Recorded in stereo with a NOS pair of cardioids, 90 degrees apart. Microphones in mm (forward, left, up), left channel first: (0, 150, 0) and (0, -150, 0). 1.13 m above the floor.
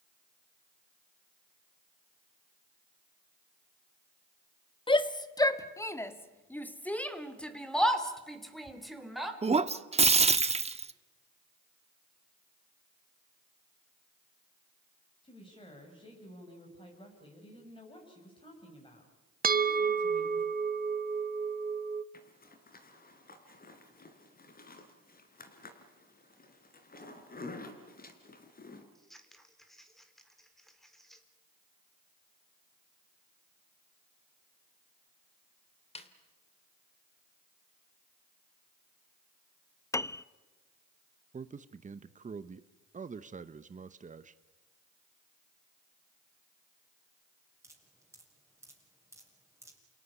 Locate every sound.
4.9 s a shout: 15° left, 1.7 m; by 9.3 s straight ahead, 4.5 m
9.4 s breaking glass: 20° right, 1.3 m
15.2 s a woman speaking: 15° left, 6 m
19.4 s a bell: 30° right, 1.2 m
22.1 s a zipper: 30° left, 4 m
28.9 s scissors: straight ahead, 3.5 m
36.0 s a snare drum: 20° left, 3 m
39.9 s a piano: 10° left, 0.7 m
41.3 s a man speaking: 25° right, 0.9 m
47.6 s dripping: 10° right, 7 m